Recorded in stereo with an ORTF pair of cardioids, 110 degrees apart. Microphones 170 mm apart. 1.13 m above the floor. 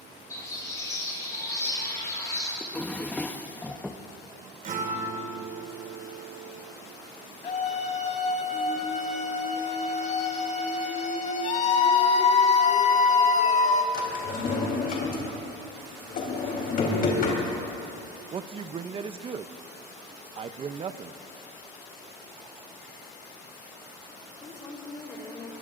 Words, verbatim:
What do you bring that is good? I bring nothing.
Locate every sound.
0.3 s a bird: 20° left, 6.5 m
2.6 s a drawer: 10° left, 0.8 m
4.6 s a guitar: 55° right, 2.0 m
7.4 s a scream: 45° left, 2 m
13.9 s a drawer: 60° left, 3.5 m
18.3 s a man speaking: 35° right, 0.6 m
24.4 s a woman speaking: 30° left, 3.5 m